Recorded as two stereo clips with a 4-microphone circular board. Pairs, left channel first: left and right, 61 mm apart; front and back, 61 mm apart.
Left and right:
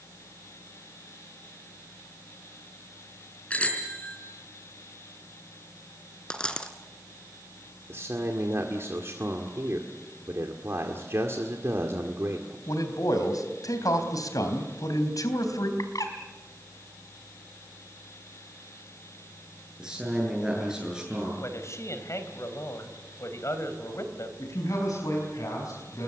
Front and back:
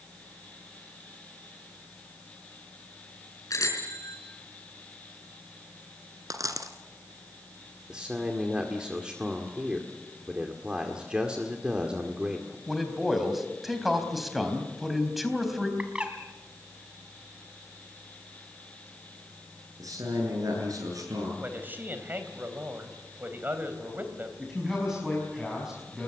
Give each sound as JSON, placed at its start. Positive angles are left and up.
{"t": 3.5, "sound": "a bicycle bell", "azimuth_deg": 20, "distance_m": 5.0}
{"t": 6.3, "sound": "a dropped coin", "azimuth_deg": 165, "distance_m": 2.0}
{"t": 7.9, "sound": "a man speaking", "azimuth_deg": -115, "distance_m": 2.0}
{"t": 12.7, "sound": "a man speaking", "azimuth_deg": 90, "distance_m": 3.5}
{"t": 15.8, "sound": "a bird", "azimuth_deg": 105, "distance_m": 3.0}
{"t": 19.8, "sound": "a man speaking", "azimuth_deg": -170, "distance_m": 8.0}
{"t": 21.4, "sound": "a man speaking", "azimuth_deg": 120, "distance_m": 3.0}
{"t": 24.4, "sound": "a man speaking", "azimuth_deg": 90, "distance_m": 5.0}